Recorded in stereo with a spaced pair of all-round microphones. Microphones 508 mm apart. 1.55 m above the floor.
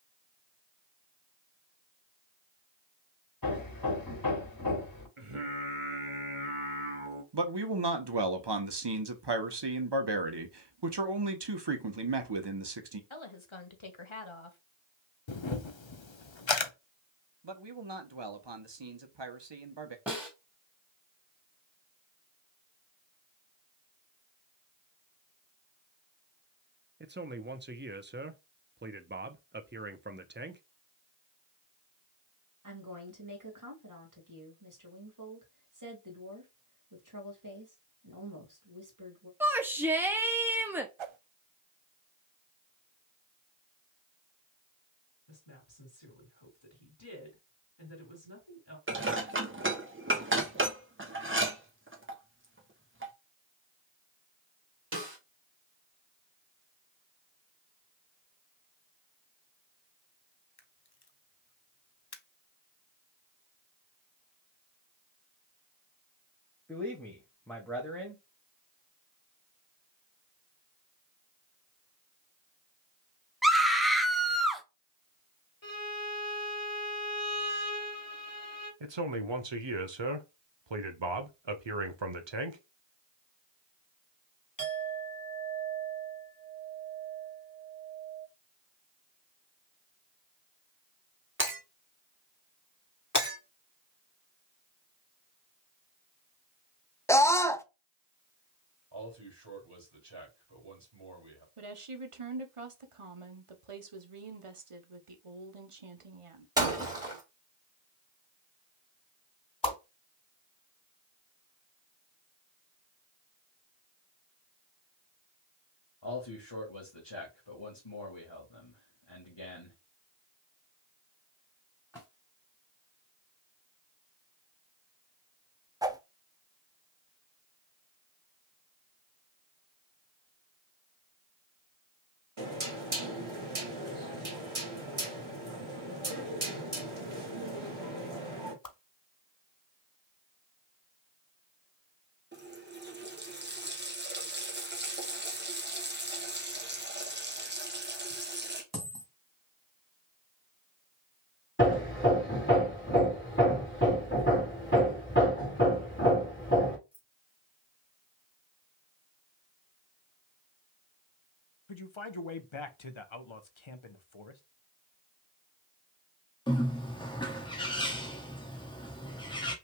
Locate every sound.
3.4 s hammering: 45° left (ahead or behind), 3 m
5.2 s singing: 80° right, 1.3 m
7.3 s a man speaking: 50° right (ahead or behind), 0.9 m
13.1 s a woman speaking: 65° left (ahead or behind), 1.2 m
15.3 s a camera shutter: 60° left (ahead or behind), 0.8 m
17.4 s a man speaking: 55° right (ahead or behind), 1.0 m
20.1 s a snare drum: 5° right (ahead or behind), 2.5 m
27.0 s a man speaking: 20° right (ahead or behind), 0.6 m
32.6 s a woman speaking: 40° right (ahead or behind), 2.0 m
39.4 s a shout: 5° right (ahead or behind), 0.5 m
41.0 s a whoosh: 70° right (ahead or behind), 0.5 m
45.3 s a woman speaking: 60° left (ahead or behind), 3 m
48.9 s dishes clattering: 25° right (ahead or behind), 1.1 m
54.9 s a snare drum: 60° right (ahead or behind), 2 m
60.6 s a camera shutter: 50° left (ahead or behind), 0.7 m
66.7 s a man speaking: 5° left (ahead or behind), 1.4 m
73.4 s a scream: centre (ahead or behind), 1.0 m
75.6 s a violin: 40° left (ahead or behind), 3 m
78.8 s a man speaking: 60° right (ahead or behind), 0.9 m
84.6 s a clink: 35° left (ahead or behind), 2.5 m
91.4 s breaking glass: 25° right (ahead or behind), 1.5 m
93.1 s breaking glass: 35° left (ahead or behind), 2 m
97.1 s a scream: 5° left (ahead or behind), 0.6 m
98.9 s a man speaking: 55° right (ahead or behind), 2.5 m
101.6 s a woman speaking: 80° right, 1.1 m
106.6 s breaking glass: 10° right (ahead or behind), 2.5 m
109.6 s a whoosh: 55° left (ahead or behind), 2.5 m
116.0 s a man speaking: 55° left (ahead or behind), 1.6 m
121.9 s a splash: 5° left (ahead or behind), 3 m
125.8 s a whoosh: 10° right (ahead or behind), 0.5 m
132.4 s knocking: 65° right (ahead or behind), 2.0 m
138.6 s a whoosh: 40° left (ahead or behind), 0.6 m
142.3 s a running tap: 20° right (ahead or behind), 1.2 m
148.7 s a dropped coin: centre (ahead or behind), 2.5 m
151.6 s hammering: 25° left (ahead or behind), 2.5 m
156.9 s keys jangling: 5° right (ahead or behind), 1.7 m
161.7 s a man speaking: 65° left (ahead or behind), 0.8 m
166.5 s a bird: 10° left (ahead or behind), 1.0 m